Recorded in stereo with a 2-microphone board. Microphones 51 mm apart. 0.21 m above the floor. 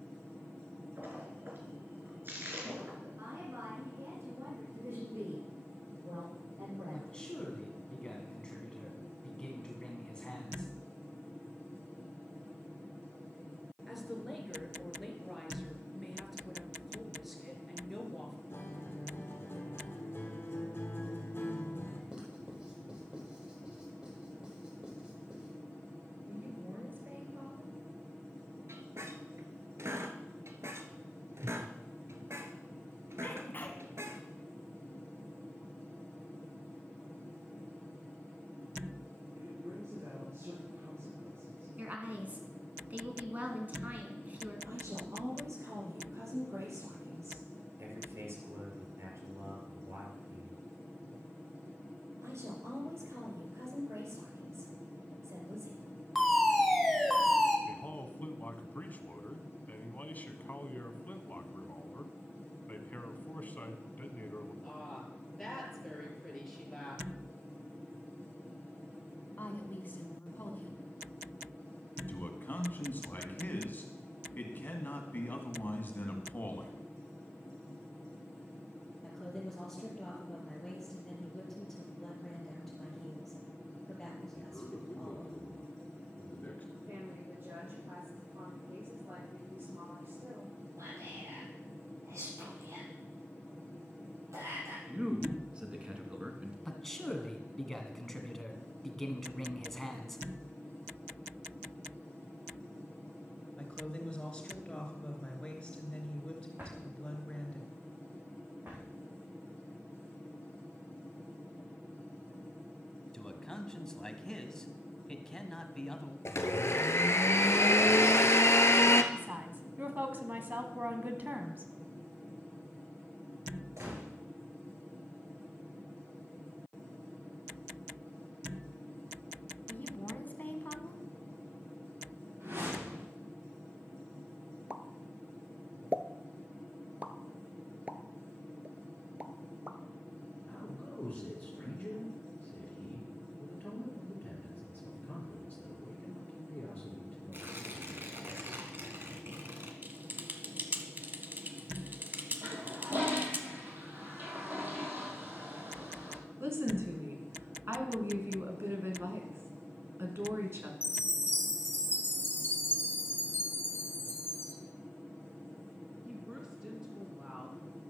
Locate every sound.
1.0 s a splash: 45° right (ahead or behind), 3 m
3.0 s a woman speaking: 65° right (ahead or behind), 3.5 m
4.7 s a woman speaking: 65° right (ahead or behind), 8 m
6.9 s a man speaking: 20° left (ahead or behind), 2.0 m
13.9 s a woman speaking: centre (ahead or behind), 3.5 m
18.5 s a guitar: 45° left (ahead or behind), 2.0 m
22.1 s writing: 15° right (ahead or behind), 5 m
26.3 s a woman speaking: 45° right (ahead or behind), 3 m
28.7 s a squeak: 65° right (ahead or behind), 1.2 m
33.2 s a sneeze: 40° left (ahead or behind), 1.9 m
39.4 s a man speaking: 60° right (ahead or behind), 4.5 m
41.8 s a woman speaking: 35° right (ahead or behind), 2.5 m
44.6 s a woman speaking: 75° right (ahead or behind), 6.5 m
47.8 s a man speaking: 65° right (ahead or behind), 4.5 m
52.2 s a woman speaking: 70° right (ahead or behind), 5.5 m
56.1 s a fire alarm: centre (ahead or behind), 2 m
57.7 s a man speaking: 35° left (ahead or behind), 1.3 m
64.6 s a woman speaking: 5° left (ahead or behind), 4.5 m
69.4 s a woman speaking: 40° left (ahead or behind), 2 m
72.1 s a man speaking: 40° left (ahead or behind), 2.0 m
79.0 s a woman speaking: 10° left (ahead or behind), 4.5 m
84.3 s a man speaking: 25° left (ahead or behind), 2.5 m
86.8 s a woman speaking: 50° right (ahead or behind), 7.5 m
90.8 s whispering: 75° right (ahead or behind), 6.5 m
94.9 s a man speaking: 20° right (ahead or behind), 2 m
96.7 s a man speaking: 5° left (ahead or behind), 1.8 m
103.6 s a woman speaking: 20° left (ahead or behind), 3 m
106.6 s a drawer: 40° right (ahead or behind), 4.5 m
113.1 s a man speaking: 10° left (ahead or behind), 1.2 m
116.2 s a blender: 65° left (ahead or behind), 0.9 m
119.1 s a woman speaking: 40° right (ahead or behind), 1.6 m
123.8 s a gunshot: 70° right (ahead or behind), 4 m
129.7 s a woman speaking: 40° left (ahead or behind), 1.5 m
132.4 s a whoosh: 55° right (ahead or behind), 7.5 m
134.7 s a pop: 30° right (ahead or behind), 0.6 m
140.4 s a man speaking: 25° left (ahead or behind), 4 m
147.3 s tearing paper: 50° right (ahead or behind), 1.9 m
149.8 s typing on a keyboard: 40° right (ahead or behind), 1.1 m
152.4 s a toilet flushing: 40° right (ahead or behind), 2.5 m
156.4 s a woman speaking: 55° right (ahead or behind), 3 m
160.8 s a chime: 50° left (ahead or behind), 1.8 m
166.1 s a woman speaking: 20° right (ahead or behind), 2 m